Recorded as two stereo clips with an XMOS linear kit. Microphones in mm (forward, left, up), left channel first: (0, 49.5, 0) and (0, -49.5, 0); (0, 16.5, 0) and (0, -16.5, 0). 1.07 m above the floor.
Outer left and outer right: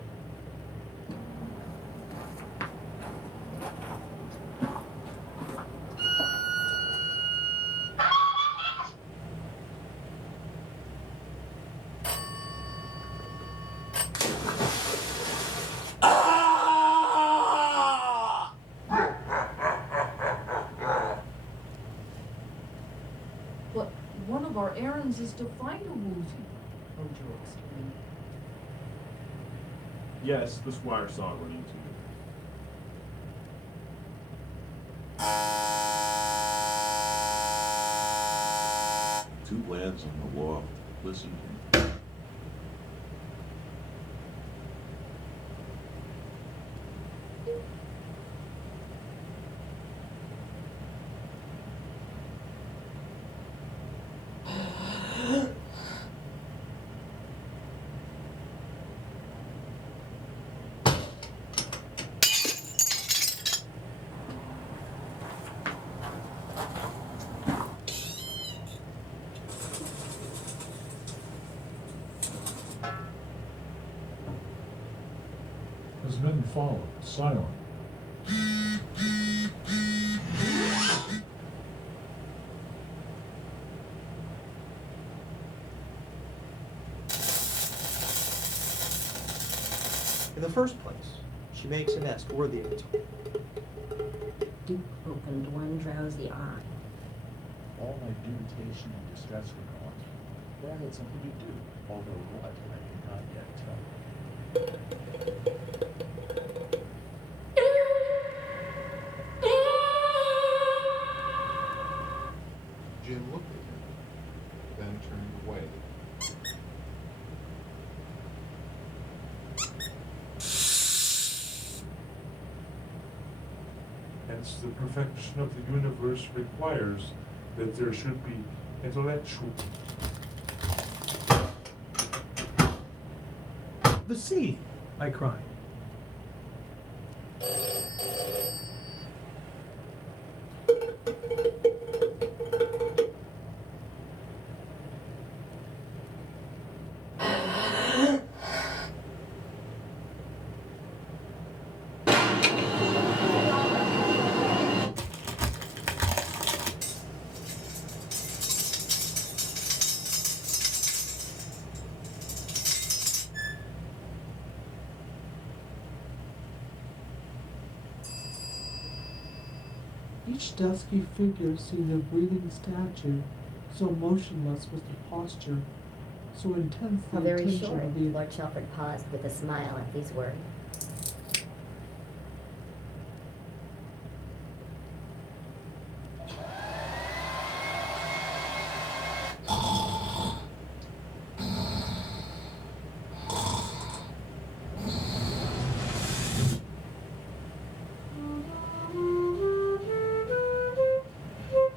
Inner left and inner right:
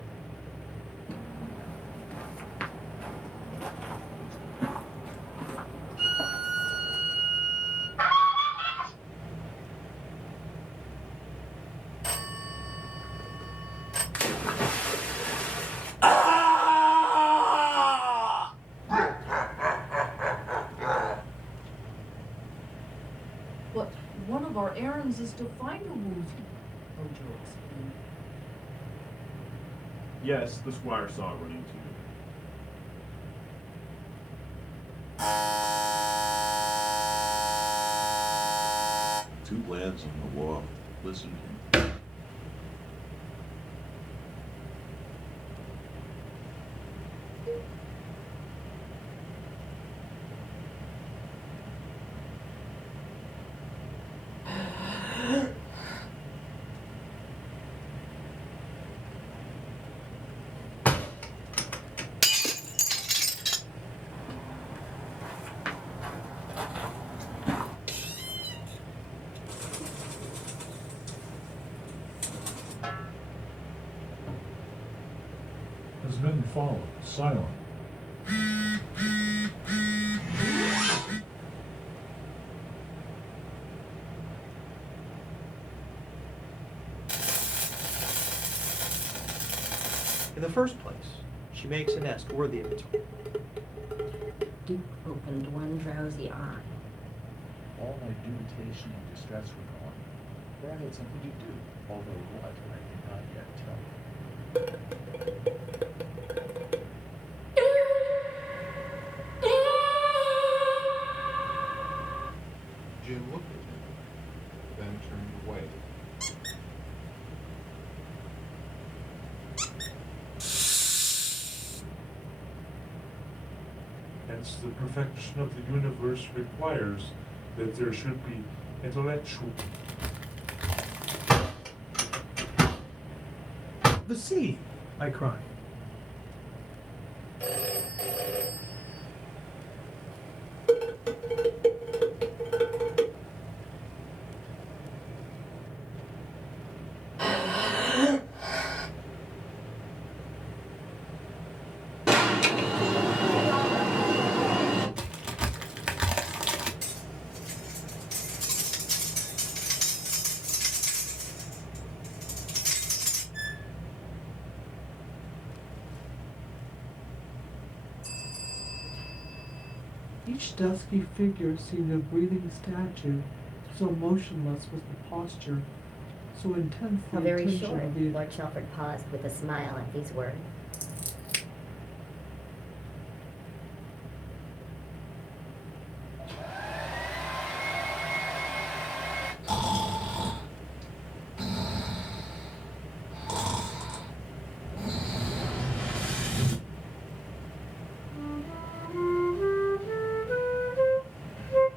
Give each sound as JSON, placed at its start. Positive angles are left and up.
{"t": 1.1, "sound": "footsteps", "side_deg": 40, "distance_m": 1.3}
{"t": 6.0, "sound": "a violin", "side_deg": -15, "distance_m": 2.5}
{"t": 8.0, "sound": "a scream", "side_deg": 80, "distance_m": 1.3}
{"t": 12.0, "sound": "a phone ringing", "side_deg": 10, "distance_m": 1.1}
{"t": 14.1, "sound": "a splash", "side_deg": 40, "distance_m": 1.0}
{"t": 16.0, "sound": "a scream", "side_deg": 60, "distance_m": 0.8}
{"t": 18.9, "sound": "laughter", "side_deg": 20, "distance_m": 0.9}
{"t": 23.7, "sound": "a woman speaking", "side_deg": 5, "distance_m": 4.0}
{"t": 30.2, "sound": "a man speaking", "side_deg": 30, "distance_m": 1.2}
{"t": 35.2, "sound": "a buzzer", "side_deg": 5, "distance_m": 2.5}
{"t": 39.3, "sound": "a man speaking", "side_deg": -20, "distance_m": 0.6}
{"t": 41.7, "sound": "a thud", "side_deg": -35, "distance_m": 0.5}
{"t": 47.5, "sound": "a cowbell", "side_deg": -50, "distance_m": 0.6}
{"t": 54.5, "sound": "breathing", "side_deg": 65, "distance_m": 1.8}
{"t": 60.9, "sound": "a door slam", "side_deg": 55, "distance_m": 0.6}
{"t": 62.2, "sound": "breaking glass", "side_deg": 0, "distance_m": 0.7}
{"t": 64.1, "sound": "footsteps", "side_deg": -15, "distance_m": 4.0}
{"t": 67.9, "sound": "a squeak", "side_deg": -65, "distance_m": 0.6}
{"t": 69.5, "sound": "a bird", "side_deg": -15, "distance_m": 3.5}
{"t": 72.8, "sound": "a snare drum", "side_deg": -20, "distance_m": 2.5}
{"t": 74.3, "sound": "a cupboard door", "side_deg": 25, "distance_m": 0.7}
{"t": 76.0, "sound": "a man speaking", "side_deg": -50, "distance_m": 0.9}
{"t": 78.1, "sound": "a phone buzzing", "side_deg": 80, "distance_m": 1.5}
{"t": 80.2, "sound": "a zipper", "side_deg": -10, "distance_m": 2.5}
{"t": 87.1, "sound": "frying", "side_deg": -35, "distance_m": 1.4}
{"t": 90.4, "sound": "a man speaking", "side_deg": -40, "distance_m": 0.8}
{"t": 91.9, "sound": "dishes clattering", "side_deg": -40, "distance_m": 0.7}
{"t": 94.7, "sound": "a woman speaking", "side_deg": -30, "distance_m": 1.2}
{"t": 97.8, "sound": "a man speaking", "side_deg": -25, "distance_m": 2.5}
{"t": 104.5, "sound": "dishes clattering", "side_deg": -70, "distance_m": 0.5}
{"t": 107.6, "sound": "singing", "side_deg": -10, "distance_m": 1.0}
{"t": 113.0, "sound": "a man speaking", "side_deg": 0, "distance_m": 4.0}
{"t": 116.2, "sound": "a squeak", "side_deg": 15, "distance_m": 0.6}
{"t": 120.4, "sound": "a hiss", "side_deg": -5, "distance_m": 0.5}
{"t": 124.3, "sound": "a man speaking", "side_deg": -10, "distance_m": 3.5}
{"t": 129.6, "sound": "a crack", "side_deg": -45, "distance_m": 0.6}
{"t": 131.3, "sound": "a door slam", "side_deg": 0, "distance_m": 3.0}
{"t": 134.1, "sound": "a man speaking", "side_deg": 5, "distance_m": 0.6}
{"t": 137.4, "sound": "a phone ringing", "side_deg": 50, "distance_m": 1.3}
{"t": 140.7, "sound": "dishes clattering", "side_deg": 25, "distance_m": 2.0}
{"t": 147.2, "sound": "breathing", "side_deg": 15, "distance_m": 2.0}
{"t": 152.1, "sound": "an alarm", "side_deg": -10, "distance_m": 1.5}
{"t": 155.0, "sound": "a crack", "side_deg": -30, "distance_m": 0.7}
{"t": 156.8, "sound": "cutlery clinking", "side_deg": 5, "distance_m": 3.5}
{"t": 163.3, "sound": "a squeak", "side_deg": -30, "distance_m": 0.8}
{"t": 168.0, "sound": "a bell", "side_deg": -20, "distance_m": 3.0}
{"t": 170.3, "sound": "a woman speaking", "side_deg": 55, "distance_m": 1.0}
{"t": 177.1, "sound": "a woman speaking", "side_deg": -40, "distance_m": 1.0}
{"t": 180.7, "sound": "scissors", "side_deg": 60, "distance_m": 1.1}
{"t": 186.2, "sound": "a hair dryer", "side_deg": 10, "distance_m": 3.0}
{"t": 189.4, "sound": "snoring", "side_deg": -15, "distance_m": 1.8}
{"t": 194.6, "sound": "an explosion", "side_deg": 25, "distance_m": 1.6}
{"t": 198.1, "sound": "a flute", "side_deg": 80, "distance_m": 1.4}